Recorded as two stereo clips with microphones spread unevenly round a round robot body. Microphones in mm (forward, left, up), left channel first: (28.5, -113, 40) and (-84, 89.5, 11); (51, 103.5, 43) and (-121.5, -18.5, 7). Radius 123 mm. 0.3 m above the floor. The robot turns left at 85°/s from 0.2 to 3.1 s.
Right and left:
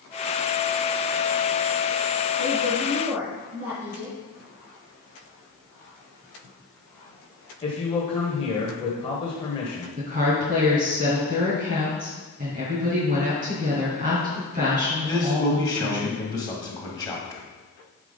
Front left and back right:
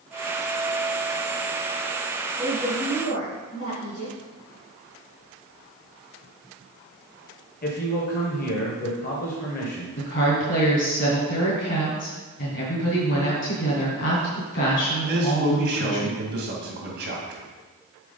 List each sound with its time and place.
2.4 s a woman speaking: 135° left, 3 m; by 4.2 s 70° left, 3 m
7.6 s a man speaking: 5° left, 1.2 m
10.0 s a woman speaking: 65° left, 3.5 m
15.1 s a man speaking: 135° right, 2.5 m